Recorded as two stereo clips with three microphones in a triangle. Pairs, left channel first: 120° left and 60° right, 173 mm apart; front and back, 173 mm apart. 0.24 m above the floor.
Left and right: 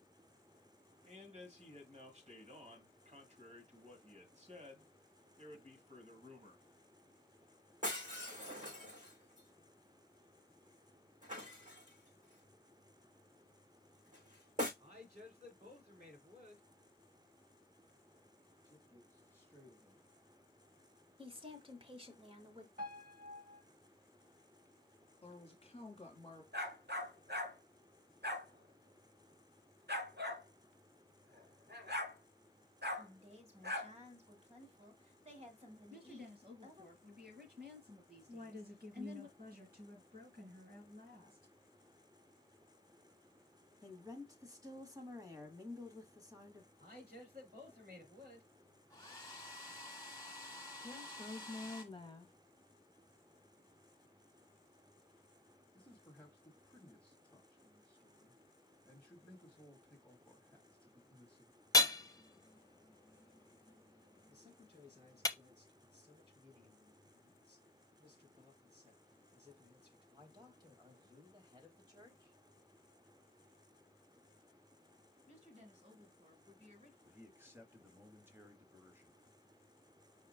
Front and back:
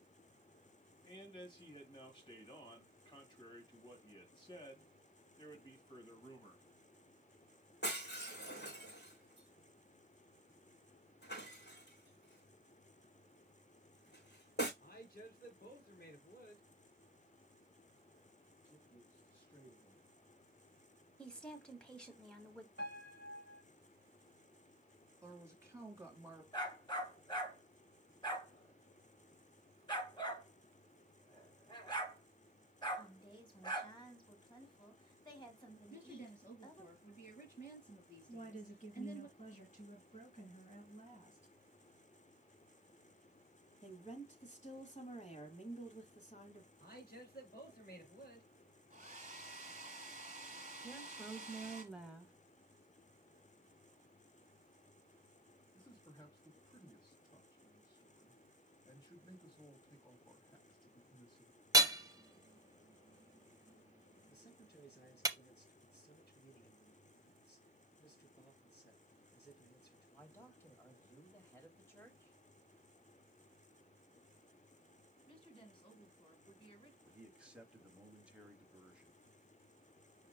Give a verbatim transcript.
And as he had now stayed on, contrary to what he had said, there would be further rumor. I judge that both are made of wood. He stamped impatiently on the wood. Or was a cow got marble. On days when chimes were plentiful, they had something to eat. Mister Dennis Oglethorpe would be a rich man some of these days. Why does it give and me no pleasure to have broken her at last? They rent the still summer air, mingled with the sound of... I judge that both are made of wood. Yes, Rosemary laughed. This is perhaps the prettiest touch in the story, and should make us all take off our hats to witness it. The secretary's eyes glanced with so much meaning in them. Mister Baldwin said, as if in answer to... Why, Doctor, are you the head of the church? Mister Dennis Oglethorpe would be a rich... But he accepted the momentary diversion.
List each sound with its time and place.
1.0 s a man speaking: 45° right, 2.0 m
7.8 s breaking glass: 15° right, 3.5 m
14.8 s a man speaking: 20° right, 3 m
18.6 s a man speaking: 65° left, 1.2 m
21.2 s a woman speaking: 80° right, 1.1 m
22.8 s a piano: 25° right, 4 m
25.2 s a woman speaking: 120° left, 1.7 m
26.5 s a dog barking: 65° right, 1.2 m
33.0 s a woman speaking: 45° right, 1.8 m
35.9 s a woman speaking: 40° right, 3.5 m
38.3 s a woman speaking: 40° right, 3.5 m
43.8 s a woman speaking: straight ahead, 1.6 m
46.8 s a man speaking: 30° right, 3 m
48.9 s a hair dryer: straight behind, 1.2 m
50.8 s a woman speaking: 100° left, 1.2 m
55.7 s a man speaking: 50° left, 1.3 m
61.7 s hammering: 150° left, 0.5 m
64.3 s a man speaking: 10° right, 3.5 m
70.1 s a man speaking: 55° right, 1.1 m
75.3 s a woman speaking: 40° right, 1.9 m
77.0 s a man speaking: 110° right, 0.9 m